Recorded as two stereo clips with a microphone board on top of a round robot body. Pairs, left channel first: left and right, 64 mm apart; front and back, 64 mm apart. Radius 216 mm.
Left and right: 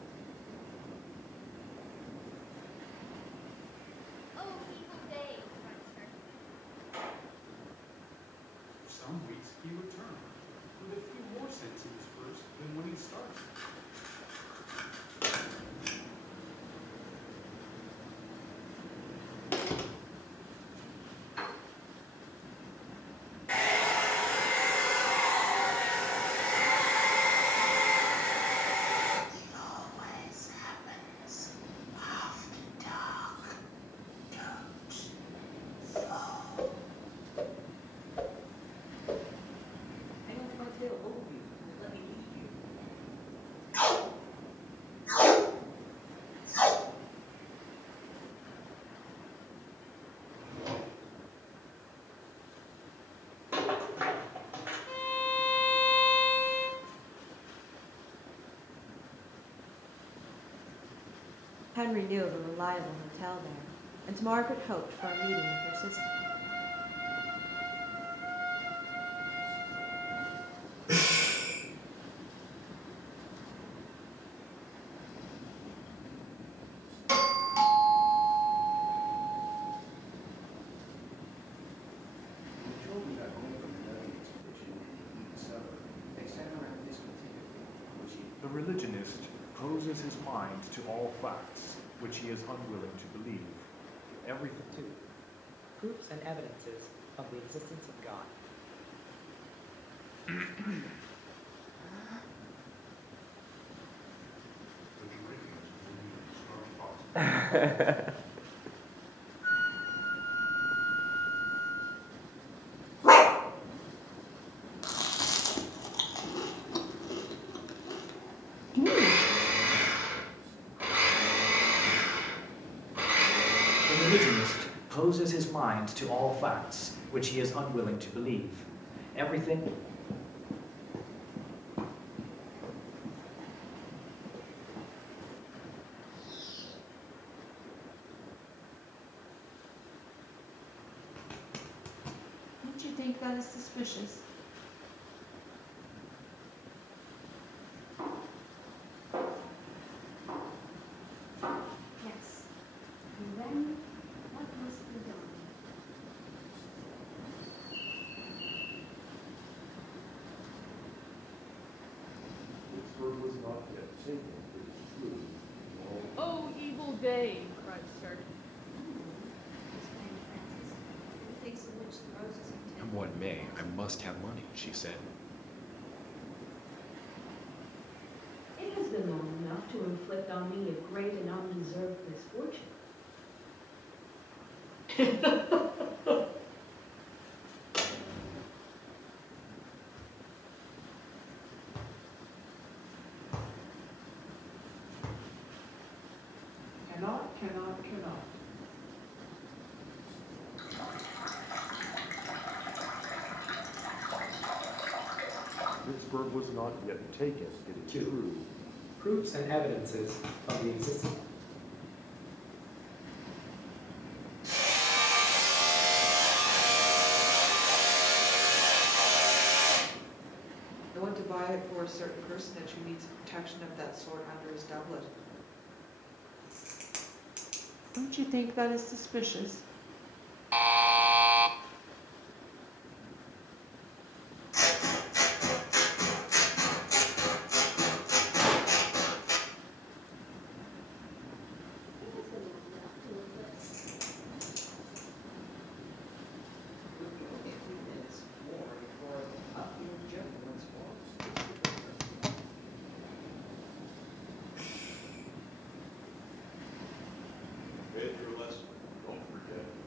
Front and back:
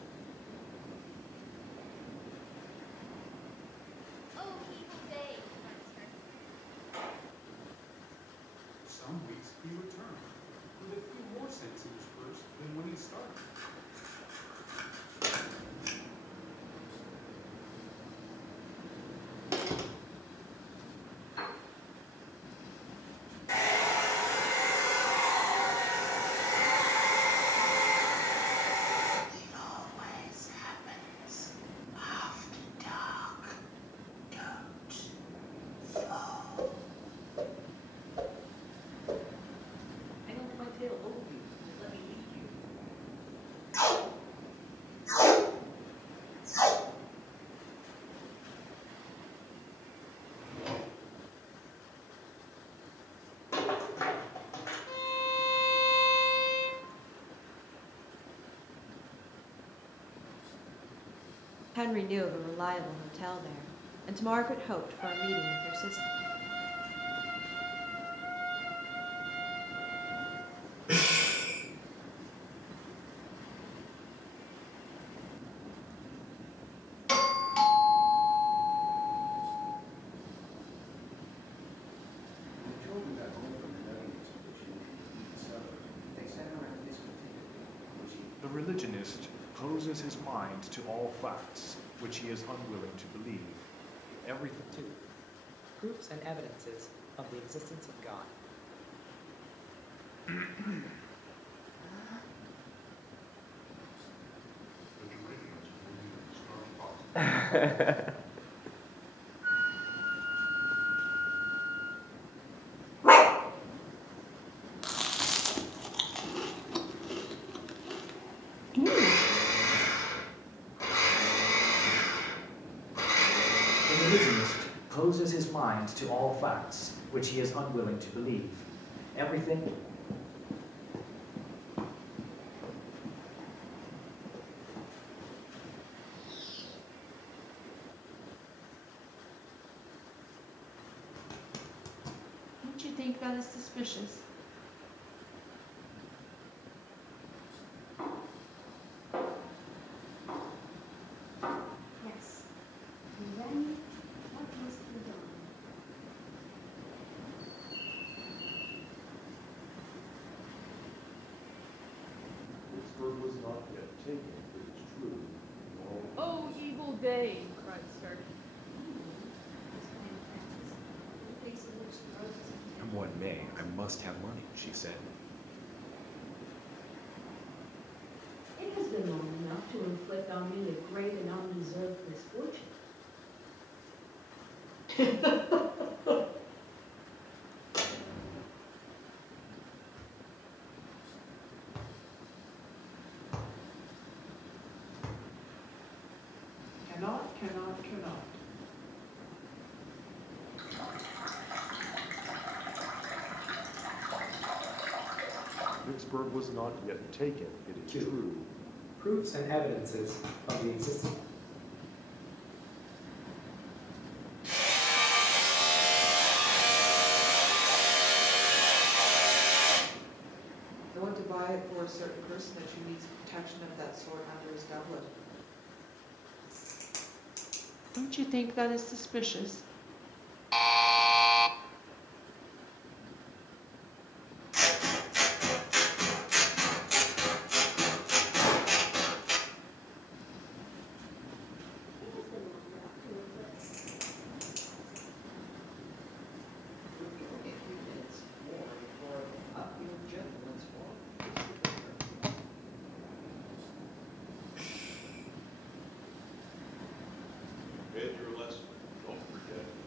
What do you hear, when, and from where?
4.4 s a woman speaking: 70° left, 1.2 m
6.9 s a gunshot: 135° right, 1.8 m
8.8 s a man speaking: 40° left, 1.5 m
13.4 s scissors: 170° left, 2.5 m
15.2 s a door slam: 140° left, 1.3 m
21.4 s a piano: 10° left, 3 m
23.5 s a hair dryer: 25° left, 4 m
29.3 s whispering: 75° left, 3.5 m
36.0 s a whoosh: 160° left, 0.9 m
40.3 s a man speaking: 105° left, 2 m
43.7 s tape being pulled: 35° left, 1.2 m
50.4 s a drawer: 100° right, 1.3 m
53.5 s a rattle: 40° right, 2.5 m
54.9 s a violin: 30° left, 0.8 m
61.8 s a woman speaking: 105° right, 0.8 m
65.0 s a trumpet: 75° right, 4 m
70.9 s breathing: 115° right, 3.5 m
77.1 s a doorbell: 75° right, 2.5 m
82.6 s a man speaking: 135° right, 3 m
88.4 s a man speaking: 100° left, 1.1 m
94.7 s a man speaking: 110° right, 1.0 m
100.3 s breathing: 10° left, 1.2 m
105.0 s a man speaking: 85° left, 3.5 m
107.2 s laughter: 55° right, 0.8 m
109.4 s a flute: 125° left, 0.7 m
113.0 s a dog barking: 60° left, 0.9 m
114.8 s chewing: 85° left, 0.9 m
118.8 s a blender: 30° right, 2.5 m
123.9 s a man speaking: 5° left, 1.7 m
129.7 s running footsteps: 140° left, 0.6 m; by 135.7 s 80° right, 3.5 m
136.1 s a squeak: 75° left, 1.3 m
141.2 s a zipper: 20° left, 0.7 m
142.6 s a woman speaking: 110° left, 1.7 m
148.0 s a snare drum: 95° right, 2.5 m
152.0 s a woman speaking: 20° left, 4 m
157.4 s a bird: 35° left, 0.6 m
162.7 s a man speaking: 75° right, 1.2 m
166.2 s a woman speaking: 140° left, 0.8 m
168.7 s a woman speaking: 175° right, 2.5 m
172.8 s a man speaking: 160° left, 0.8 m
178.6 s a woman speaking: 150° left, 2.5 m
184.9 s a giggle: 20° left, 1.2 m
187.7 s a door slam: 15° left, 2 m
190.0 s a thud: 95° left, 1.7 m
196.8 s a woman speaking: 75° right, 3.5 m
200.6 s a running tap: 130° left, 1.2 m
205.9 s a man speaking: 70° left, 1.0 m
207.9 s a man speaking: 40° left, 2.5 m
210.1 s a zipper: 165° left, 1.0 m
214.4 s hammering: 105° right, 3 m
220.9 s a woman speaking: 170° right, 2.0 m
226.4 s a crack: 15° right, 1.7 m
227.9 s a woman speaking: 70° right, 1.0 m
230.5 s a buzzer: 90° right, 0.7 m
234.5 s scissors: 95° left, 1.1 m
238.4 s a gunshot: 5° right, 1.1 m
242.0 s a woman speaking: 60° right, 1.8 m
243.5 s a crack: 100° left, 3 m
246.9 s a man speaking: 80° left, 2.5 m
251.2 s a zipper: 160° right, 0.8 m
254.6 s breathing: 110° left, 1.7 m
257.7 s a man speaking: 100° left, 1.9 m